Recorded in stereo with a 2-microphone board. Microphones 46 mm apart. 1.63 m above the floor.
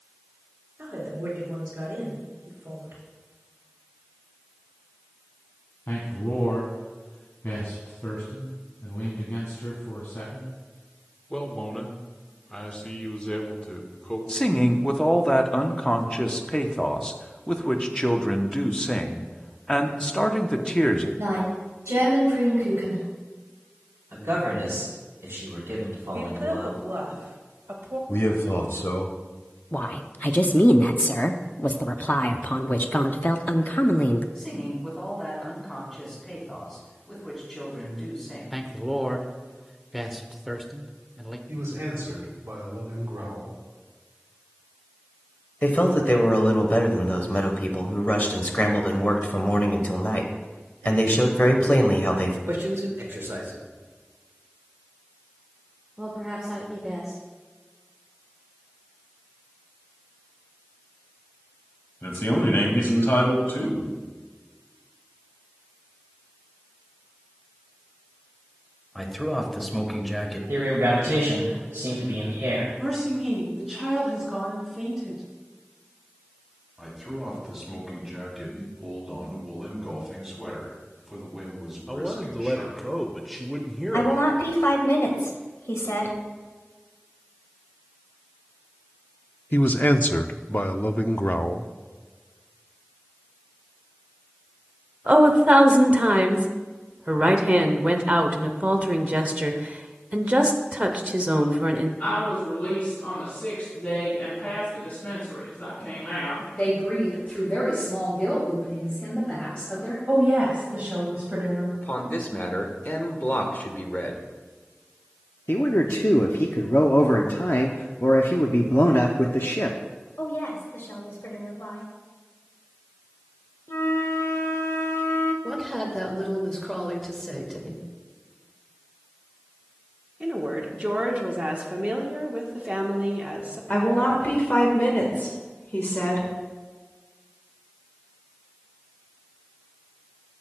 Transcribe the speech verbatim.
How had the wicked ones got in? He faltered. Thank the Lord, gasped Thurston, and leaned against her for a second. Well, Mona, I see you was able to cope. Singing with all that unconscious pathos with which children do sing, and starting the tears. Nein, German Grünkuchen. A governess, if she were given to falling in love. We have thought so. Why, I just mean that, sir, was the reply, upon which Gaunt felt uncommonly. Singing with all that unconscious pathos with which children do sing. Thank the Lord, gasped Thurston, and Lincoln. He was answered by a loving growl. They felt that they were a little better than those meadow people who rushed and scrambled and worked from morning until night, and they showed very plainly how they... Questions and exercises. Well, perhaps that would be best. That's the only name he's entitled to. I threw off the smoking jacket. Theory of gravitation seemed to be in the air. Mercy me, the child has gone and fainted. I threw off the smoking jacket and pulled on a woolen golfing sweater, for the wind was brisk. I wanted to let her go, but she wouldn't hear it. I will not be five minutes, he said. He was answered by a loving growl. Oh, a thousand times! Her right hand went out in a faltering gesture, and just touched his own for an instant. I was released on the sixth day and passed the dispensary as I came out. They breathed through very small gill openings in the backs of their... Oh yes, the show whispered in her. Upon this matter, M. Block should be read. He wondered, too, if he could row over in time, or if he would be blown up with the ship. Oh yes, the show whispered in reply. What had that little Miss Crawley to say to him? In a word, George was as familiar with the family as... I will not be five minutes, he said.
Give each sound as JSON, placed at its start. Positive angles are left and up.
{"t": 0.8, "sound": "a woman speaking", "side_deg": -60, "distance_m": 4.5}
{"t": 5.9, "sound": "a man speaking", "side_deg": 55, "distance_m": 1.7}
{"t": 11.3, "sound": "a man speaking", "side_deg": 25, "distance_m": 1.3}
{"t": 14.3, "sound": "a man speaking", "side_deg": 25, "distance_m": 0.8}
{"t": 21.2, "sound": "a woman speaking", "side_deg": -75, "distance_m": 4.0}
{"t": 24.1, "sound": "a man speaking", "side_deg": -70, "distance_m": 4.0}
{"t": 26.1, "sound": "a woman speaking", "side_deg": -60, "distance_m": 1.9}
{"t": 28.1, "sound": "a man speaking", "side_deg": 70, "distance_m": 1.2}
{"t": 29.7, "sound": "a woman speaking", "side_deg": 40, "distance_m": 0.5}
{"t": 34.4, "sound": "a man speaking", "side_deg": 10, "distance_m": 4.0}
{"t": 38.5, "sound": "a man speaking", "side_deg": -10, "distance_m": 0.9}
{"t": 41.5, "sound": "a man speaking", "side_deg": -85, "distance_m": 4.0}
{"t": 45.6, "sound": "a man speaking", "side_deg": 40, "distance_m": 1.1}
{"t": 52.5, "sound": "a man speaking", "side_deg": -60, "distance_m": 1.5}
{"t": 56.0, "sound": "a woman speaking", "side_deg": -15, "distance_m": 1.3}
{"t": 62.0, "sound": "a man speaking", "side_deg": 55, "distance_m": 2.0}
{"t": 69.0, "sound": "a man speaking", "side_deg": 5, "distance_m": 1.3}
{"t": 70.5, "sound": "a man speaking", "side_deg": -75, "distance_m": 1.9}
{"t": 72.8, "sound": "a woman speaking", "side_deg": -15, "distance_m": 3.5}
{"t": 76.8, "sound": "a man speaking", "side_deg": -15, "distance_m": 3.0}
{"t": 81.9, "sound": "a man speaking", "side_deg": 0, "distance_m": 0.7}
{"t": 83.9, "sound": "a woman speaking", "side_deg": 85, "distance_m": 1.7}
{"t": 89.5, "sound": "a man speaking", "side_deg": 40, "distance_m": 0.5}
{"t": 95.1, "sound": "a woman speaking", "side_deg": -35, "distance_m": 0.8}
{"t": 102.0, "sound": "a woman speaking", "side_deg": 40, "distance_m": 3.5}
{"t": 106.6, "sound": "a woman speaking", "side_deg": 35, "distance_m": 2.5}
{"t": 110.1, "sound": "a woman speaking", "side_deg": -35, "distance_m": 1.9}
{"t": 111.7, "sound": "a man speaking", "side_deg": 45, "distance_m": 1.2}
{"t": 115.5, "sound": "a man speaking", "side_deg": 55, "distance_m": 0.6}
{"t": 120.2, "sound": "a woman speaking", "side_deg": 75, "distance_m": 2.0}
{"t": 123.7, "sound": "a flute", "side_deg": 70, "distance_m": 0.9}
{"t": 125.4, "sound": "a woman speaking", "side_deg": 15, "distance_m": 1.6}
{"t": 130.2, "sound": "a woman speaking", "side_deg": -35, "distance_m": 1.1}
{"t": 133.7, "sound": "a woman speaking", "side_deg": 45, "distance_m": 1.6}